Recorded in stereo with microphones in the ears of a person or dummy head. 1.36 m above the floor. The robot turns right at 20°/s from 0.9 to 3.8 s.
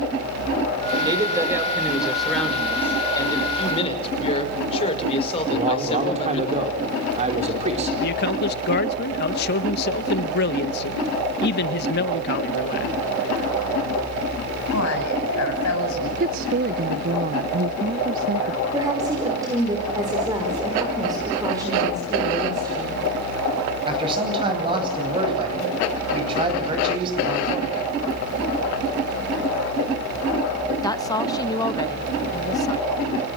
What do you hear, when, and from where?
1.0 s a man speaking: 25° right, 6 m; by 6.5 s 30° left, 6 m
5.5 s a man speaking: 30° right (ahead or behind), 4.5 m
8.0 s a man speaking: 60° left (ahead or behind), 1.7 m
14.7 s a woman speaking: 80° left, 8 m
16.2 s a woman speaking: 50° right (ahead or behind), 0.9 m
18.7 s a woman speaking: 15° right (ahead or behind), 5.5 m
23.9 s a man speaking: 30° right (ahead or behind), 10 m
30.8 s a woman speaking: 20° left (ahead or behind), 1.0 m